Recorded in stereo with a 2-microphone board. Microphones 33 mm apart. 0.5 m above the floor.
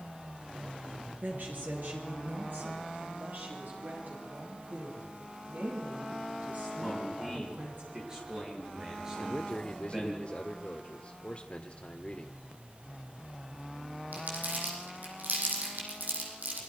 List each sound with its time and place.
1.2 s a woman speaking: 85° right, 7.5 m; by 7.8 s 80° right, 16.5 m
6.8 s a man speaking: 20° right (ahead or behind), 10 m
9.2 s a man speaking: 40° left (ahead or behind), 1.5 m
14.1 s crumpling: 70° right (ahead or behind), 7.5 m